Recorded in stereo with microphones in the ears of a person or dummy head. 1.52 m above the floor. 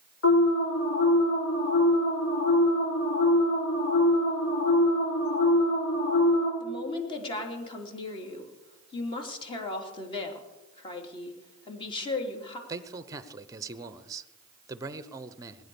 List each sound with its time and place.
0.2 s an alarm: 85° left, 5.5 m
6.6 s a woman speaking: 30° left (ahead or behind), 3 m
12.7 s a man speaking: 20° right (ahead or behind), 0.8 m